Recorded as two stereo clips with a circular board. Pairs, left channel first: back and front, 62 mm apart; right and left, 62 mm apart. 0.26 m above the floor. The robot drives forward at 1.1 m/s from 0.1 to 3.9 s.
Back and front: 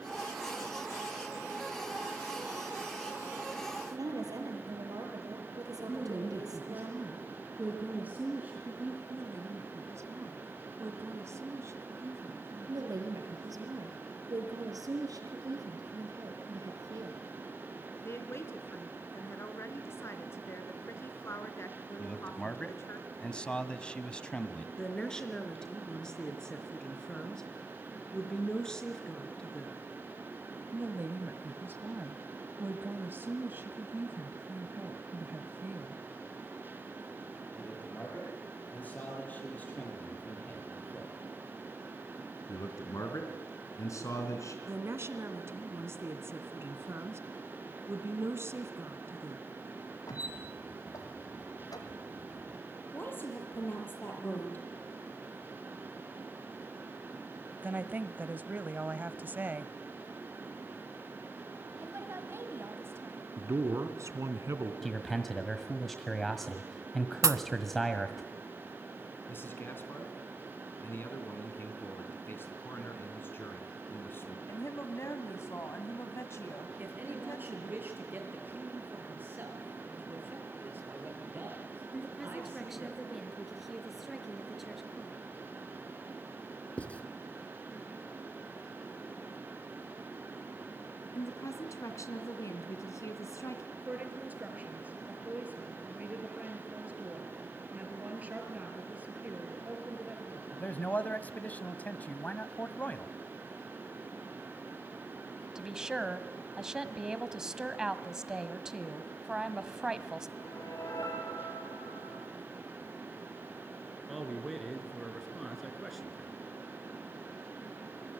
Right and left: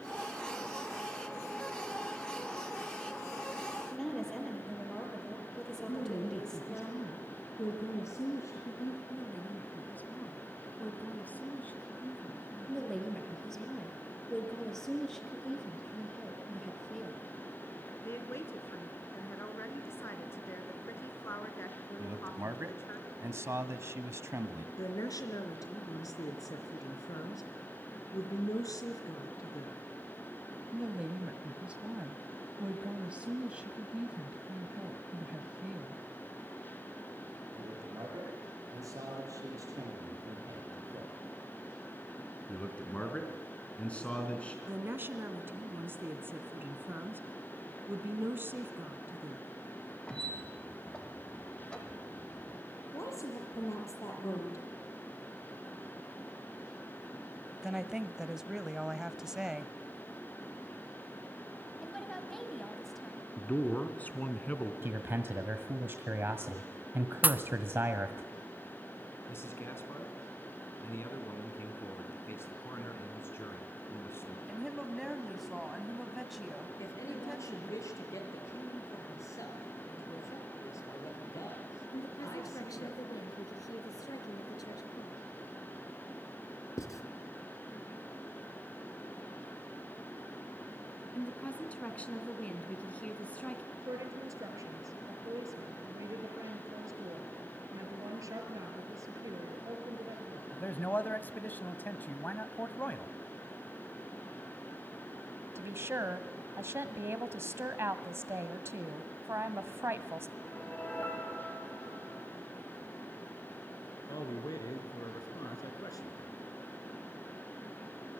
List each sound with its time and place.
3.9 s a woman speaking: 10° right, 8 m
5.9 s a woman speaking: 60° right, 3.5 m
9.1 s a woman speaking: 35° right, 2.5 m
12.7 s a woman speaking: 10° right, 6 m
18.0 s a woman speaking: 140° right, 2.5 m
22.0 s a man speaking: 110° left, 1.5 m
24.8 s a woman speaking: 105° right, 4 m
30.7 s a woman speaking: 30° left, 1.6 m
37.5 s a man speaking: 115° left, 8 m
42.5 s a man speaking: 160° right, 3.5 m
44.7 s a woman speaking: 40° left, 2.5 m
50.1 s a squeak: 165° right, 3 m
52.9 s a woman speaking: 125° right, 6.5 m
57.6 s a woman speaking: 20° left, 1.1 m
61.8 s a woman speaking: 10° right, 1.9 m
63.4 s a man speaking: 30° right, 2.5 m
64.8 s a man speaking: 95° left, 1.6 m
67.2 s a pop: 30° left, 0.7 m
69.3 s a man speaking: 135° right, 3 m
74.5 s a woman speaking: 175° left, 1.7 m
76.8 s a man speaking: 60° right, 7 m
81.9 s a woman speaking: 90° right, 3.5 m
86.8 s writing: 115° right, 1.7 m
91.2 s a woman speaking: 155° right, 2.5 m
93.7 s a woman speaking: 60° left, 5.5 m
100.5 s a man speaking: 135° right, 1.2 m
105.5 s a woman speaking: 75° left, 1.7 m
110.4 s a whoosh: 155° right, 6.5 m
114.1 s a man speaking: 90° right, 3 m